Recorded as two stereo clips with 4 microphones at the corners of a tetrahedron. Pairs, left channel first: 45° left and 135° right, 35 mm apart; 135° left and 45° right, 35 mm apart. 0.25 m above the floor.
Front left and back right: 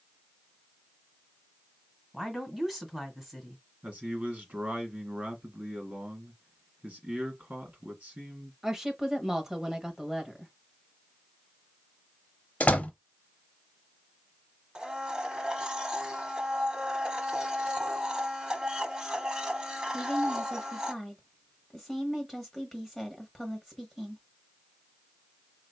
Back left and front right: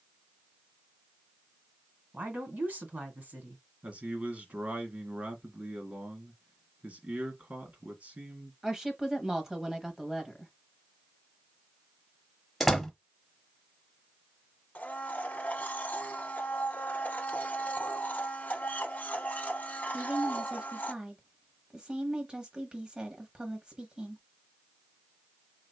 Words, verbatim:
Why don't you supply the city?" As he was driving rapidly along, his ear caught what seemed... "Our ship was at Malta when I got the letter." Even Moses replied, "The same may justly be said of public speaking."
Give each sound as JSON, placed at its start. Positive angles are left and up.
{"t": 2.1, "sound": "a woman speaking", "azimuth_deg": -50, "distance_m": 2.0}
{"t": 3.8, "sound": "a man speaking", "azimuth_deg": -95, "distance_m": 2.5}
{"t": 8.6, "sound": "a woman speaking", "azimuth_deg": -90, "distance_m": 1.0}
{"t": 12.6, "sound": "a door slam", "azimuth_deg": 45, "distance_m": 1.1}
{"t": 14.8, "sound": "a blender", "azimuth_deg": 165, "distance_m": 1.1}
{"t": 19.9, "sound": "a woman speaking", "azimuth_deg": -60, "distance_m": 1.0}